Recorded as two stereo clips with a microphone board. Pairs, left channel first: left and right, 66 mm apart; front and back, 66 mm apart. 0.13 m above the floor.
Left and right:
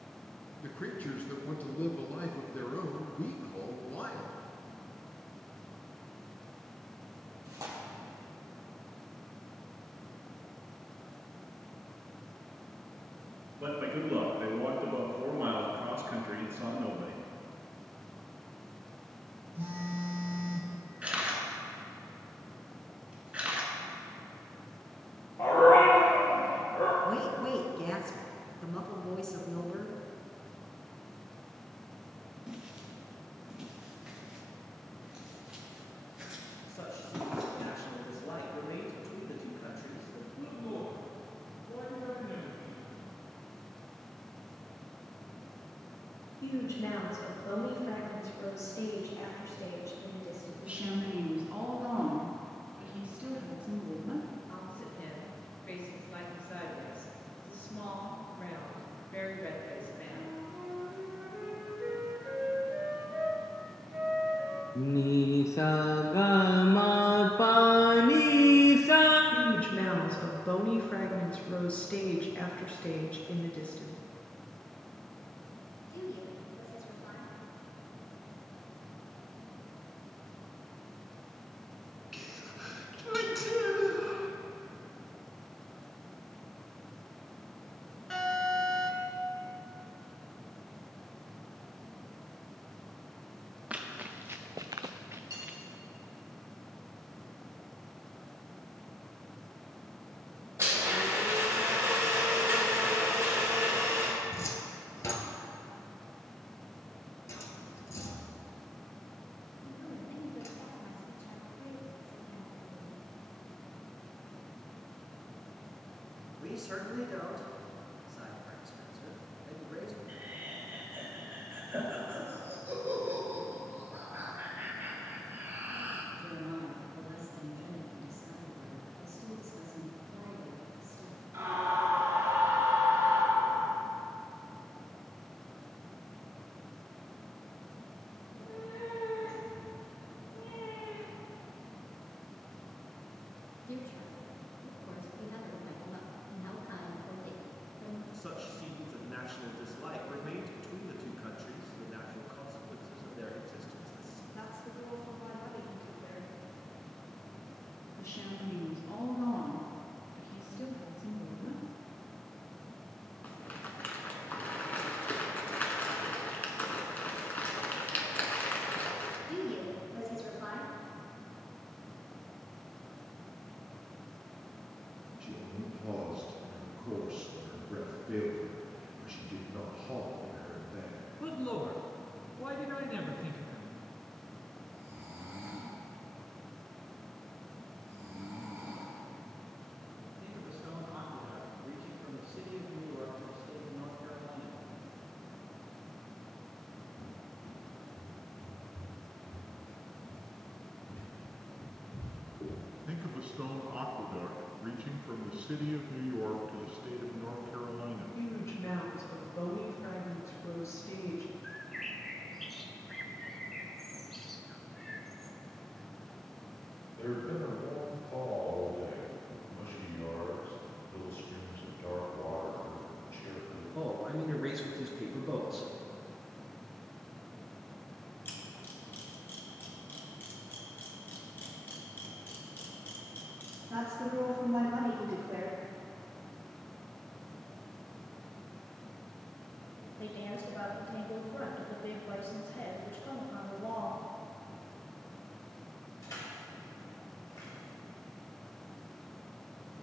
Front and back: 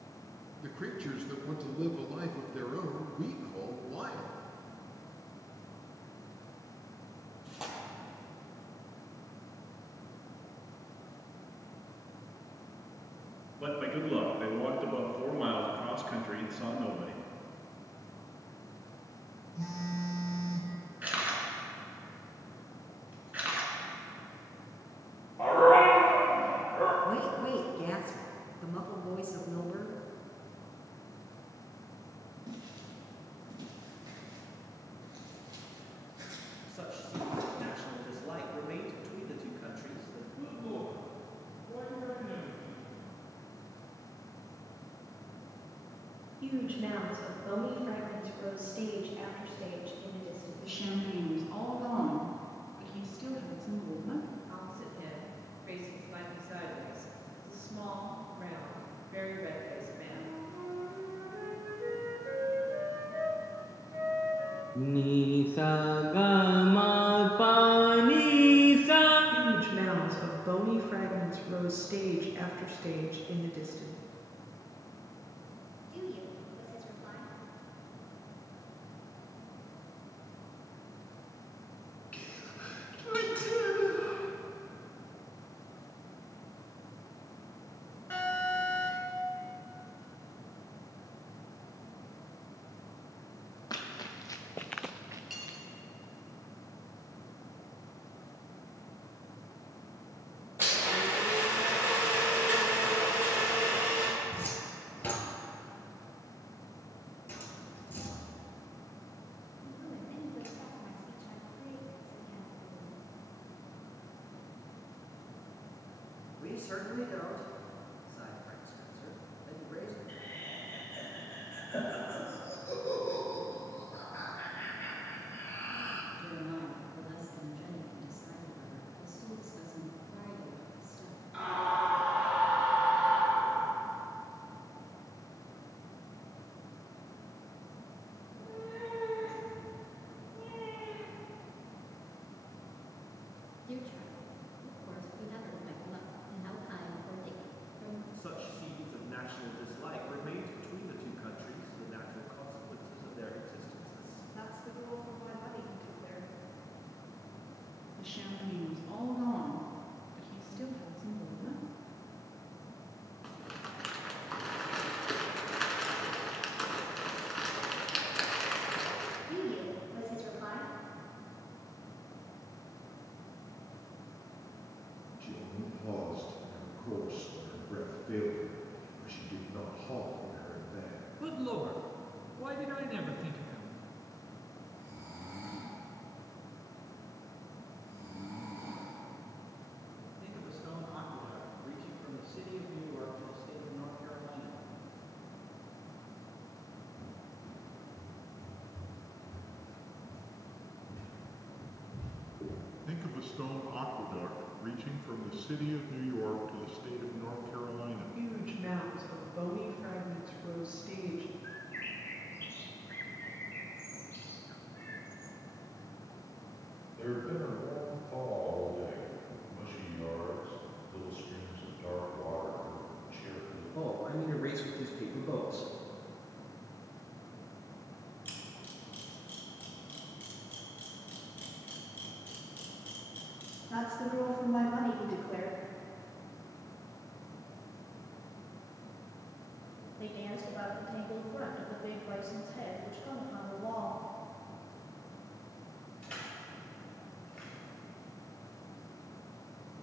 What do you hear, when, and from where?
0.6 s a man speaking: 120° left, 1.1 m
7.5 s tearing paper: 100° right, 2.5 m
13.6 s a man speaking: 100° right, 1.6 m
19.6 s a phone buzzing: 40° right, 2 m
21.0 s a camera shutter: 140° right, 1.5 m
25.4 s a dog barking: 60° left, 3.5 m
27.0 s a woman speaking: 20° left, 1.4 m
32.5 s footsteps: 170° right, 1.9 m
36.7 s a man speaking: 95° left, 2 m
40.4 s a man speaking: 65° left, 2.5 m
46.4 s a woman speaking: 120° left, 2.5 m
50.6 s a woman speaking: 95° right, 1.7 m
54.5 s a woman speaking: 145° left, 2 m
60.1 s a flute: 155° right, 1.2 m
64.8 s singing: 55° left, 0.7 m
69.3 s a woman speaking: 150° left, 1.5 m
75.9 s a woman speaking: 105° left, 3 m
82.1 s a sneeze: straight ahead, 1.1 m
88.1 s an alarm: 10° left, 1.3 m
93.7 s running footsteps: 20° right, 1.6 m; by 95.6 s 160° right, 1.1 m
95.3 s cutlery clinking: 95° right, 1.7 m
100.6 s a blender: 130° right, 3 m
104.2 s a cupboard door: 55° left, 1.1 m
109.6 s a woman speaking: 50° left, 2.5 m
116.4 s a man speaking: 10° right, 1.7 m
120.1 s laughter: 40° right, 2.5 m
126.1 s a woman speaking: 105° right, 2.5 m
131.3 s a scream: 115° right, 2.5 m
138.2 s a cat meowing: 80° left, 2.5 m
143.7 s a woman speaking: 55° left, 1.8 m
148.1 s a man speaking: 5° left, 1.4 m
154.3 s a woman speaking: 50° left, 2 m
158.0 s a woman speaking: 80° left, 2.0 m
163.2 s a rattle: 80° left, 1.0 m
169.3 s a woman speaking: straight behind, 1.7 m
175.2 s a man speaking: 25° right, 1.7 m
181.2 s a man speaking: 110° left, 1.1 m
184.7 s snoring: 130° right, 3 m
190.2 s a man speaking: 130° right, 1.8 m
197.0 s a cupboard door: 45° left, 3.5 m
202.9 s a man speaking: 120° right, 1.1 m
208.2 s a woman speaking: 110° left, 2 m
211.4 s a bird: 5° left, 0.8 m
217.0 s a man speaking: 55° left, 3.5 m
223.8 s a man speaking: straight ahead, 1.3 m
228.2 s a camera shutter: 45° left, 1.5 m
233.7 s a woman speaking: 50° right, 2.5 m
240.0 s a woman speaking: 40° left, 2 m
246.0 s crushing: 70° left, 3 m